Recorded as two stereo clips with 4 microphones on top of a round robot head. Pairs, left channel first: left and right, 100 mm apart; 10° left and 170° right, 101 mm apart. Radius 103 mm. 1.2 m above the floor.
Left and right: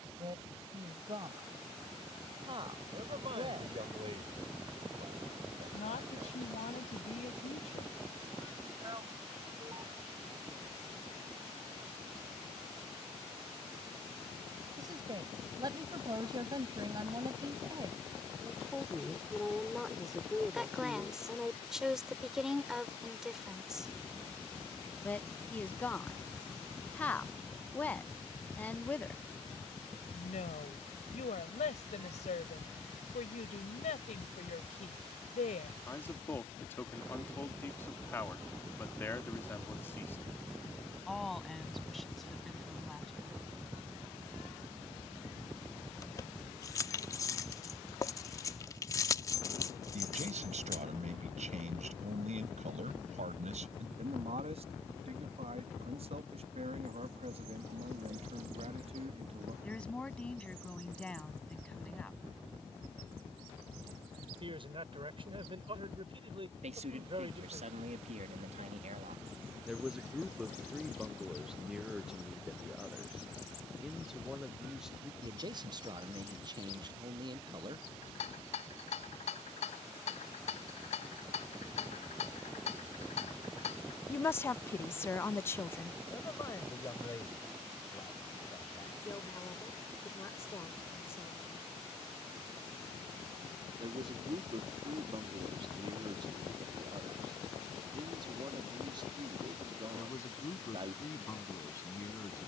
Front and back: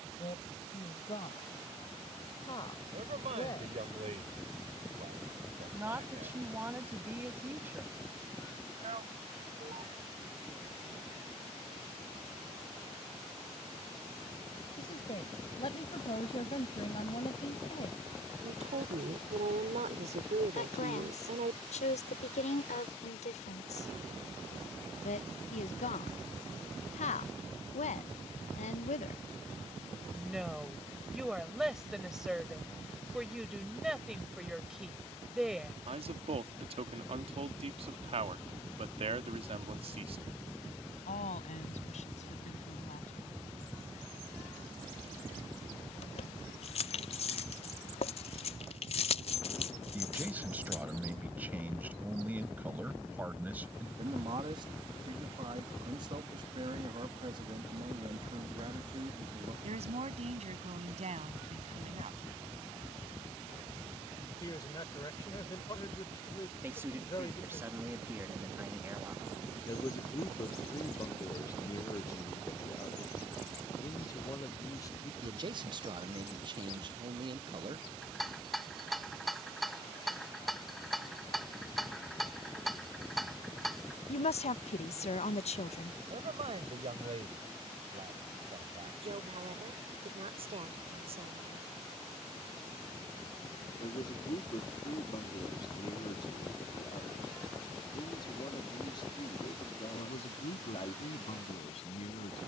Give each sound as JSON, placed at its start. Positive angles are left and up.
{"t": 0.2, "sound": "a woman speaking", "azimuth_deg": -45}
{"t": 2.9, "sound": "a man speaking", "azimuth_deg": -135}
{"t": 5.7, "sound": "a woman speaking", "azimuth_deg": 115}
{"t": 8.8, "sound": "a man speaking", "azimuth_deg": -145}
{"t": 14.8, "sound": "a woman speaking", "azimuth_deg": -40}
{"t": 18.4, "sound": "a woman speaking", "azimuth_deg": 180}
{"t": 20.5, "sound": "a woman speaking", "azimuth_deg": -5}
{"t": 25.0, "sound": "a woman speaking", "azimuth_deg": 15}
{"t": 30.1, "sound": "a woman speaking", "azimuth_deg": 105}
{"t": 35.9, "sound": "a man speaking", "azimuth_deg": 165}
{"t": 41.1, "sound": "a woman speaking", "azimuth_deg": 0}
{"t": 46.0, "sound": "keys jangling", "azimuth_deg": 30}
{"t": 49.9, "sound": "a man speaking", "azimuth_deg": -95}
{"t": 54.0, "sound": "a man speaking", "azimuth_deg": -120}
{"t": 59.6, "sound": "a woman speaking", "azimuth_deg": 170}
{"t": 64.4, "sound": "a man speaking", "azimuth_deg": -55}
{"t": 66.6, "sound": "a man speaking", "azimuth_deg": -100}
{"t": 69.7, "sound": "a man speaking", "azimuth_deg": -10}
{"t": 75.2, "sound": "a man speaking", "azimuth_deg": -135}
{"t": 78.0, "sound": "a rattle", "azimuth_deg": 100}
{"t": 84.1, "sound": "a woman speaking", "azimuth_deg": 25}
{"t": 86.1, "sound": "a man speaking", "azimuth_deg": 160}
{"t": 89.0, "sound": "a woman speaking", "azimuth_deg": 160}
{"t": 93.8, "sound": "a man speaking", "azimuth_deg": -45}
{"t": 99.9, "sound": "a man speaking", "azimuth_deg": 30}